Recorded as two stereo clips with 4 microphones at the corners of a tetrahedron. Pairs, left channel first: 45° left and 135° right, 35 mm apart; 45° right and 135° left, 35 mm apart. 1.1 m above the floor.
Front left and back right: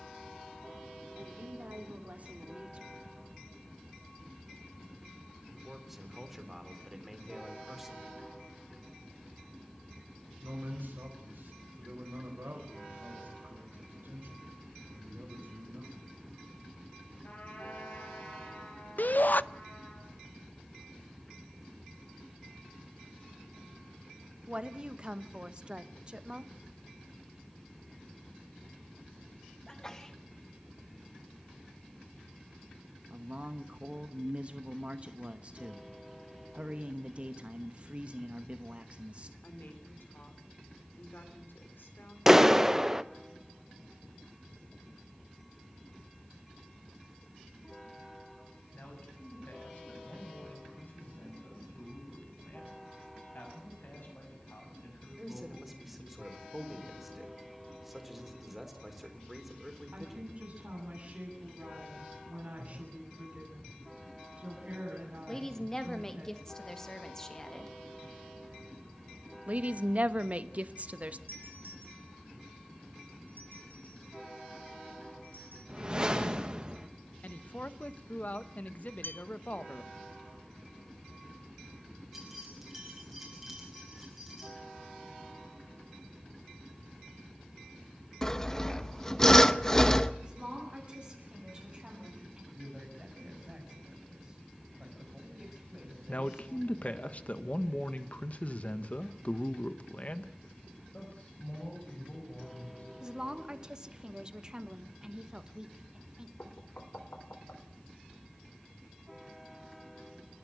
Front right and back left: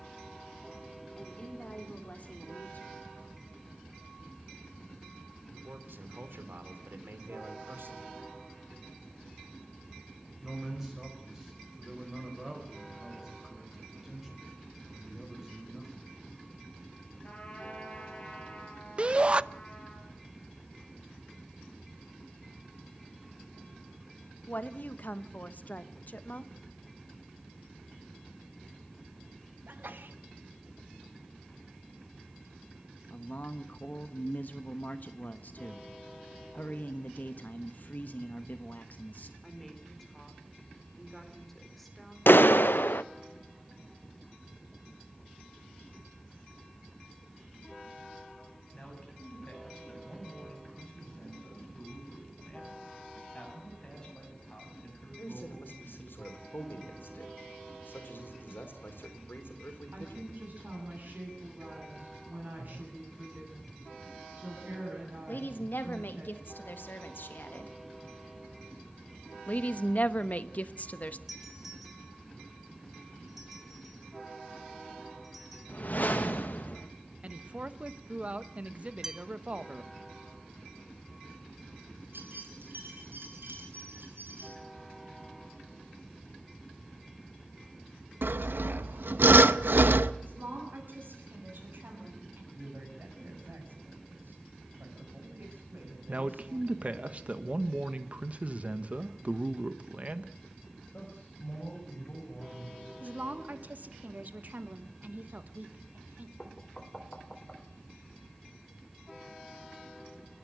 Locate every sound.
1.2 s a woman speaking: 110° right, 3.5 m; by 3.0 s 75° right, 3.5 m
5.6 s a man speaking: 140° left, 3 m
10.4 s a man speaking: 150° right, 4.5 m
17.2 s a trumpet: 10° left, 5.5 m
19.0 s a shout: 75° left, 0.5 m
24.5 s a woman speaking: 80° right, 1.2 m
29.7 s a sneeze: 120° left, 1.8 m
33.1 s a man speaking: 80° right, 1.1 m
39.4 s a woman speaking: 40° left, 4 m
42.3 s a clap: 60° right, 0.6 m
48.7 s a man speaking: 20° left, 7 m
55.2 s a man speaking: 50° right, 4 m
59.9 s a woman speaking: 170° left, 8.5 m
65.3 s a woman speaking: 30° right, 1.7 m
69.5 s a woman speaking: 90° right, 1.0 m
71.3 s a doorbell: 140° right, 9.5 m
75.7 s a whoosh: 75° right, 1.6 m
77.2 s a man speaking: 85° left, 1.0 m
79.0 s a bell: 60° left, 0.7 m
82.1 s keys jangling: 145° left, 7 m
88.2 s sawing: 120° left, 0.7 m
90.2 s a woman speaking: 165° left, 7 m
92.5 s a man speaking: 155° left, 6.5 m
96.1 s a man speaking: 90° left, 1.1 m
100.9 s a man speaking: straight ahead, 7 m
103.0 s a woman speaking: 160° left, 1.5 m
106.4 s knocking: 25° left, 2.5 m